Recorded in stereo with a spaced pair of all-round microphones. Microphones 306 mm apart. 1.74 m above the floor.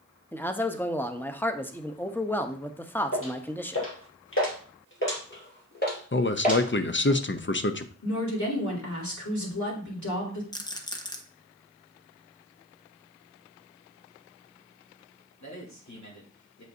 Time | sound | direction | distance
0.3 | a man speaking | 5° left (ahead or behind) | 0.7 m
3.1 | footsteps | 45° left (ahead or behind) | 3 m
6.1 | a man speaking | 40° left (ahead or behind) | 0.5 m
8.0 | a woman speaking | 75° left (ahead or behind) | 3 m
10.5 | a rattle | 15° left (ahead or behind) | 0.8 m
15.4 | a man speaking | 70° left (ahead or behind) | 2.5 m